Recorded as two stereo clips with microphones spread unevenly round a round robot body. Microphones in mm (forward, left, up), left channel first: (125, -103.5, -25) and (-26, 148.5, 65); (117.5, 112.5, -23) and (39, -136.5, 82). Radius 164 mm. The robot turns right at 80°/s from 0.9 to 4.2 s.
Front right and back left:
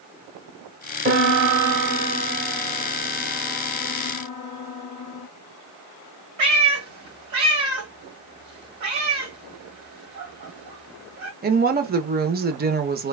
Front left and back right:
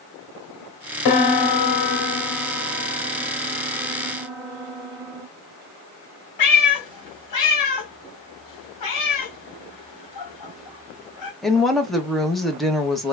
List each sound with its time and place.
1.1 s a piano: 75° left, 0.7 m; by 5.3 s 35° right, 0.7 m
6.4 s a cat meowing: 105° left, 1.5 m
11.4 s a woman speaking: 60° left, 0.7 m